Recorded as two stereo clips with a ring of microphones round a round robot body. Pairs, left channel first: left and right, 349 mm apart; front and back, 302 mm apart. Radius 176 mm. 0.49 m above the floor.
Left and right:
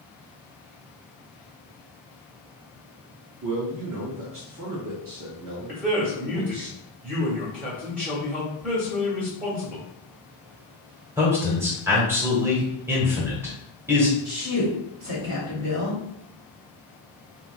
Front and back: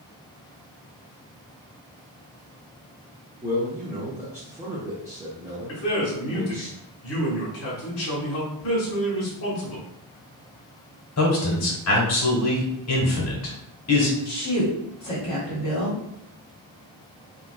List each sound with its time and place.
3.4 s a man speaking: 105° right, 0.8 m
5.7 s a man speaking: 5° left, 1.1 m
11.2 s a man speaking: 10° right, 1.2 m
14.2 s a woman speaking: 55° right, 1.4 m